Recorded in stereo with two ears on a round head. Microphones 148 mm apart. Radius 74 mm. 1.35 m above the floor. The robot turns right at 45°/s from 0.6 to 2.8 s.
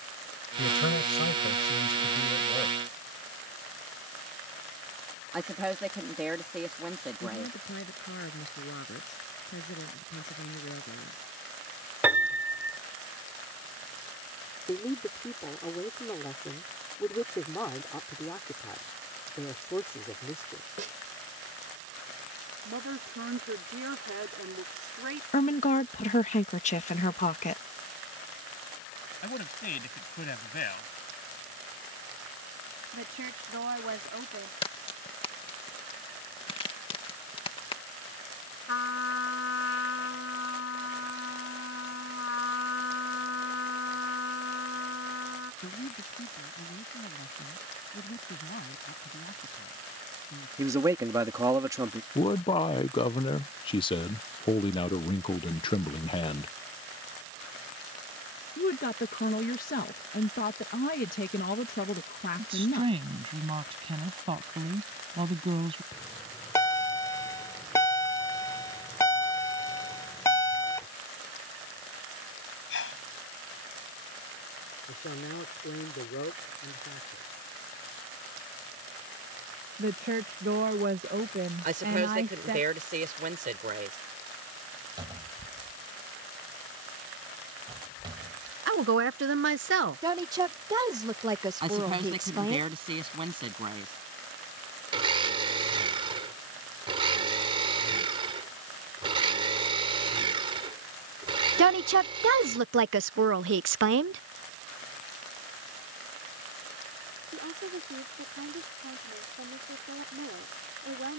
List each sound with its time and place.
0.6 s a man speaking: 65° left; by 2.8 s 160° left
5.3 s a woman speaking: 5° right (ahead or behind)
7.2 s a woman speaking: 70° left (ahead or behind)
12.0 s a piano: 10° right (ahead or behind)
14.7 s a man speaking: 15° left (ahead or behind)
20.8 s a snare drum: 45° right (ahead or behind)
22.6 s a woman speaking: 85° right
25.3 s a woman speaking: 40° left (ahead or behind)
29.2 s a man speaking: 50° left (ahead or behind)
32.9 s a woman speaking: 85° right
34.6 s a crack: 30° left (ahead or behind)
38.7 s a trumpet: 80° left
45.6 s a man speaking: 50° left (ahead or behind)
50.6 s a man speaking: 20° right (ahead or behind)
52.1 s a man speaking: 30° left (ahead or behind)
58.6 s a woman speaking: 50° left (ahead or behind)
62.4 s a woman speaking: 30° right (ahead or behind)
65.9 s a bell: 15° left (ahead or behind)
72.7 s a sneeze: 80° left
74.9 s a man speaking: 80° left
79.8 s a woman speaking: 50° right (ahead or behind)
81.6 s a woman speaking: 50° right (ahead or behind)
85.0 s a cupboard door: 25° right (ahead or behind)
88.7 s a woman speaking: 75° right (ahead or behind)
90.0 s a woman speaking: 20° right (ahead or behind)
91.6 s a woman speaking: 30° right (ahead or behind)
94.9 s a blender: 30° right (ahead or behind)
101.6 s a woman speaking: 80° right
107.3 s a woman speaking: 80° right